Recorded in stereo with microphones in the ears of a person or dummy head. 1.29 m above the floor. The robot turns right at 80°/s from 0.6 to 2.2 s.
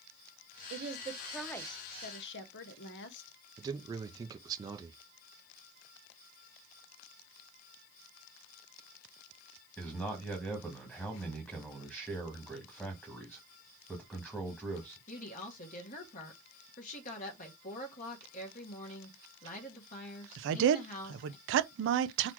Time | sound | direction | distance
0.7 | a woman speaking | 55° right | 0.7 m
3.6 | a man speaking | 20° right (ahead or behind) | 0.6 m
9.8 | a man speaking | 5° left (ahead or behind) | 1.4 m
15.1 | a woman speaking | 45° left (ahead or behind) | 1.1 m
20.4 | a woman speaking | 65° right (ahead or behind) | 0.6 m